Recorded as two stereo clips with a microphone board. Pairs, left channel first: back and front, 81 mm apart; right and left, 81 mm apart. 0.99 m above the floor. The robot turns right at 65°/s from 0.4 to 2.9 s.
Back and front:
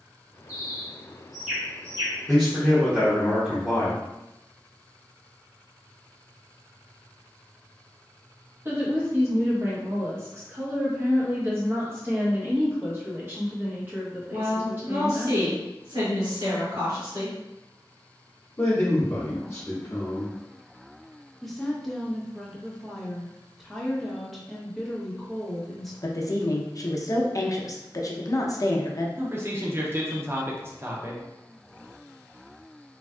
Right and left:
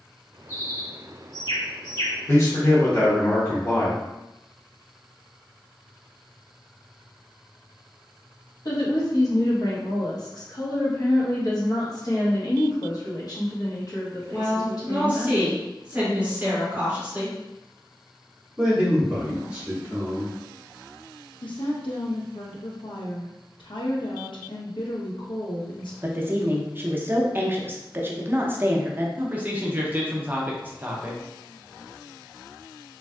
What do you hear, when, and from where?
0.5 s a bird: 145° right, 1.5 m; by 2.2 s 40° right, 1.5 m
2.3 s a man speaking: 105° right, 0.9 m; by 4.0 s 65° right, 0.9 m
8.7 s a woman speaking: 60° right, 1.0 m
14.3 s a woman speaking: 25° left, 1.7 m
18.6 s a man speaking: 155° left, 0.8 m
21.4 s a woman speaking: 90° right, 0.9 m
26.0 s a woman speaking: 145° left, 0.5 m
29.2 s a man speaking: 40° left, 0.6 m